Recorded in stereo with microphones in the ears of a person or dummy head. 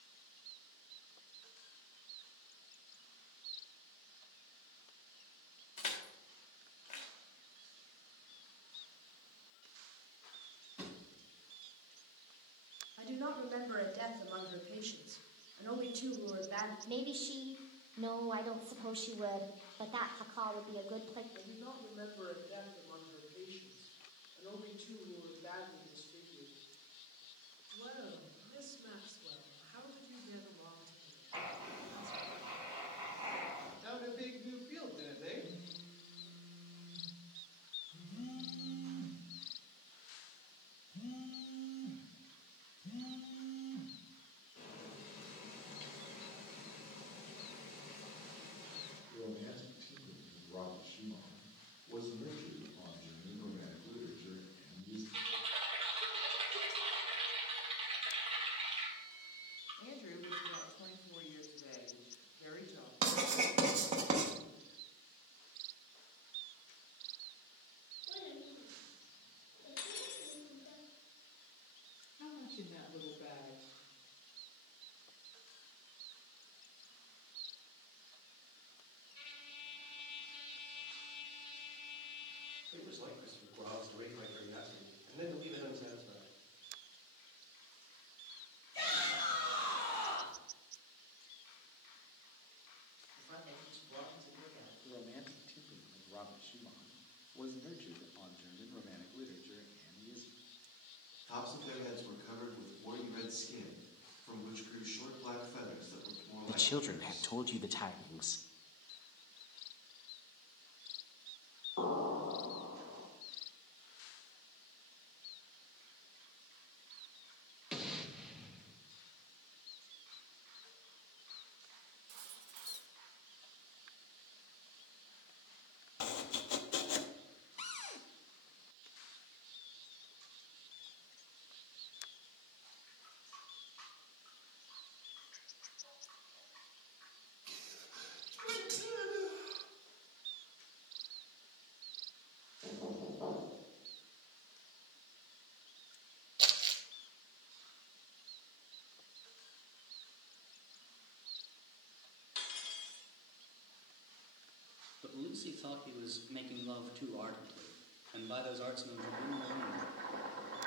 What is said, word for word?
I do not remember a death among her patients, and only two who were bad. Maybe she... No, I don't suppose she would, but that Hakka would be a good place. I do not remember a death among her patients, and only two who were badly disfigured. Well, Miss Maxwell, how did you get along today? Out a big new field, didn't they? Romantic tinker of Robert Schumann was nurtured upon German romantic literature and music. Andrew was about twenty-four years of age, very tall. How much in that little bag? It was like Christopher Qualls to raise my curiosity, and then to leave it unsatisfied. The romantic tinkering of Robert Schumann was nurtured on German romantic literature and music. Tops of their heads were covered with warty red skin, from which grew short black feathers that looked more like... The children have told you the tidings. But Lucy thought he was making love too ardently, and by those arts known to women alone.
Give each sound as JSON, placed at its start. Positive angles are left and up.
{"t": 5.8, "sound": "crushing", "side_deg": 40, "distance_m": 1.5}
{"t": 10.8, "sound": "a drawer", "side_deg": -10, "distance_m": 2.5}
{"t": 13.0, "sound": "a woman speaking", "side_deg": -80, "distance_m": 1.2}
{"t": 16.9, "sound": "a woman speaking", "side_deg": -30, "distance_m": 0.7}
{"t": 21.3, "sound": "a woman speaking", "side_deg": 20, "distance_m": 2.0}
{"t": 27.7, "sound": "a woman speaking", "side_deg": -70, "distance_m": 1.9}
{"t": 31.3, "sound": "writing", "side_deg": -25, "distance_m": 3.5}
{"t": 33.8, "sound": "a woman speaking", "side_deg": -5, "distance_m": 2.5}
{"t": 35.4, "sound": "a phone buzzing", "side_deg": 30, "distance_m": 2.0}
{"t": 38.1, "sound": "a phone buzzing", "side_deg": 75, "distance_m": 1.7}
{"t": 44.6, "sound": "boiling", "side_deg": 45, "distance_m": 2.0}
{"t": 49.1, "sound": "a man speaking", "side_deg": 25, "distance_m": 4.5}
{"t": 55.1, "sound": "typing on a keyboard", "side_deg": -35, "distance_m": 1.6}
{"t": 59.8, "sound": "a woman speaking", "side_deg": 70, "distance_m": 1.5}
{"t": 63.0, "sound": "writing", "side_deg": -40, "distance_m": 1.2}
{"t": 68.1, "sound": "a child speaking", "side_deg": 75, "distance_m": 3.0}
{"t": 69.8, "sound": "cutlery clinking", "side_deg": 55, "distance_m": 1.2}
{"t": 72.2, "sound": "a woman speaking", "side_deg": 50, "distance_m": 1.7}
{"t": 79.2, "sound": "a trumpet", "side_deg": 25, "distance_m": 3.0}
{"t": 82.7, "sound": "a man speaking", "side_deg": -30, "distance_m": 2.5}
{"t": 88.7, "sound": "a shout", "side_deg": 20, "distance_m": 5.0}
{"t": 93.2, "sound": "a man speaking", "side_deg": -50, "distance_m": 4.0}
{"t": 94.8, "sound": "a man speaking", "side_deg": 10, "distance_m": 1.1}
{"t": 101.3, "sound": "a man speaking", "side_deg": 25, "distance_m": 4.5}
{"t": 106.5, "sound": "a woman speaking", "side_deg": 15, "distance_m": 0.5}
{"t": 111.8, "sound": "an explosion", "side_deg": 85, "distance_m": 1.8}
{"t": 117.7, "sound": "an explosion", "side_deg": -5, "distance_m": 0.6}
{"t": 122.1, "sound": "cutlery clinking", "side_deg": -60, "distance_m": 1.3}
{"t": 126.0, "sound": "chopping", "side_deg": 65, "distance_m": 0.6}
{"t": 127.6, "sound": "a cupboard door", "side_deg": 35, "distance_m": 0.6}
{"t": 132.9, "sound": "a running tap", "side_deg": 10, "distance_m": 4.0}
{"t": 137.5, "sound": "a sneeze", "side_deg": -80, "distance_m": 2.0}
{"t": 142.6, "sound": "knocking", "side_deg": 0, "distance_m": 2.5}
{"t": 146.4, "sound": "crumpling", "side_deg": -30, "distance_m": 0.7}
{"t": 152.3, "sound": "cutlery clinking", "side_deg": 35, "distance_m": 3.0}
{"t": 155.0, "sound": "a man speaking", "side_deg": -35, "distance_m": 1.1}
{"t": 159.0, "sound": "chopping", "side_deg": -65, "distance_m": 1.7}